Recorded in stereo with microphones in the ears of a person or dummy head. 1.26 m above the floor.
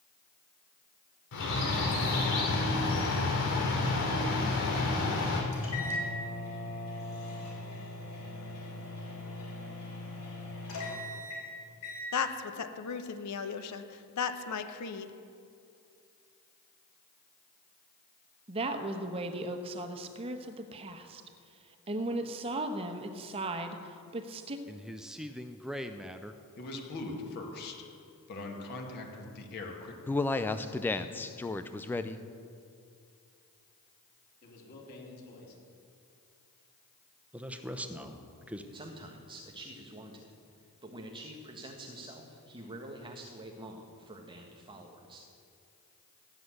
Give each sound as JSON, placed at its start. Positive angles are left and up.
{"t": 1.3, "sound": "a bird", "side_deg": 60, "distance_m": 2.0}
{"t": 5.5, "sound": "a microwave", "side_deg": 70, "distance_m": 5.0}
{"t": 12.1, "sound": "a woman speaking", "side_deg": 85, "distance_m": 1.1}
{"t": 18.5, "sound": "a woman speaking", "side_deg": -30, "distance_m": 1.1}
{"t": 24.7, "sound": "a man speaking", "side_deg": -5, "distance_m": 0.5}
{"t": 26.6, "sound": "a man speaking", "side_deg": 55, "distance_m": 2.0}
{"t": 30.1, "sound": "a woman speaking", "side_deg": 10, "distance_m": 0.5}
{"t": 34.4, "sound": "a man speaking", "side_deg": 50, "distance_m": 3.5}
{"t": 37.3, "sound": "a man speaking", "side_deg": -5, "distance_m": 0.9}
{"t": 38.7, "sound": "a man speaking", "side_deg": -25, "distance_m": 1.5}